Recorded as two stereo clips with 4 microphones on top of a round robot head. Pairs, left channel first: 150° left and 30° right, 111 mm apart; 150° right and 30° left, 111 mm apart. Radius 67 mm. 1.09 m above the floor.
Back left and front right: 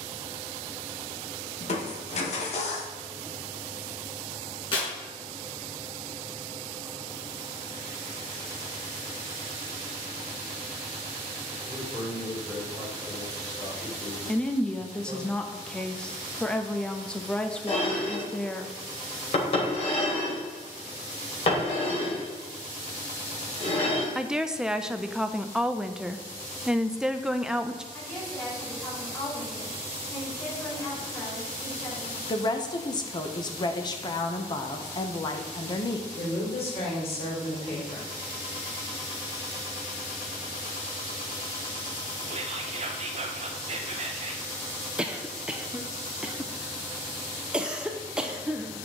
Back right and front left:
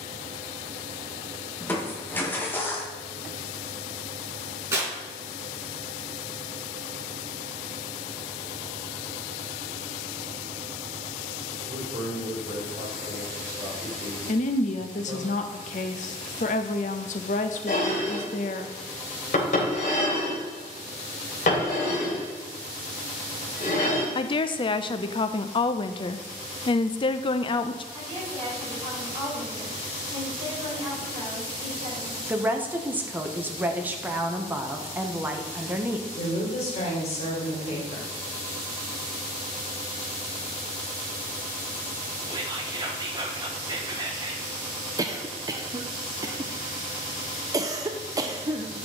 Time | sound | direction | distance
1.6 | crushing | 140° left | 1.5 m
4.7 | tearing paper | 100° left | 4.5 m
11.7 | a man speaking | 85° left | 4.5 m
14.3 | a woman speaking | 130° right | 0.8 m
17.7 | dishes clattering | 170° right | 3 m
24.1 | a woman speaking | 115° right | 0.6 m
27.9 | a woman speaking | 80° left | 4 m
32.3 | a woman speaking | 105° left | 1.1 m
36.2 | a woman speaking | 175° right | 3 m
42.3 | whispering | 20° right | 0.7 m
45.0 | a cough | 40° left | 0.7 m